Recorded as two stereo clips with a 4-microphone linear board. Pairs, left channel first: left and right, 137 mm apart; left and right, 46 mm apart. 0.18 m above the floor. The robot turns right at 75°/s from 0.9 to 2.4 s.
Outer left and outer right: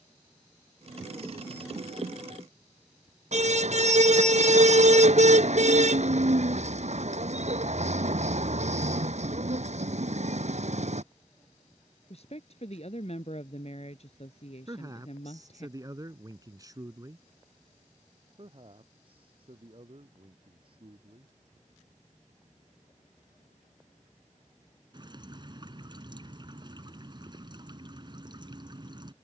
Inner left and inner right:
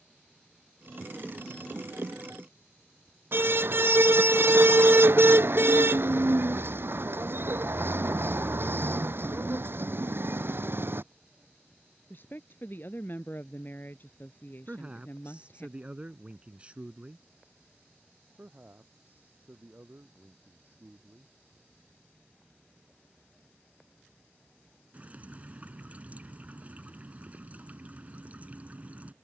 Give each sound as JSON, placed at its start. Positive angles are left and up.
{"t": 3.3, "sound": "a car horn", "side_deg": -55}
{"t": 12.1, "sound": "a woman speaking", "side_deg": 50}
{"t": 14.7, "sound": "a man speaking", "side_deg": -30}
{"t": 18.4, "sound": "a man speaking", "side_deg": -40}
{"t": 24.9, "sound": "dripping", "side_deg": -35}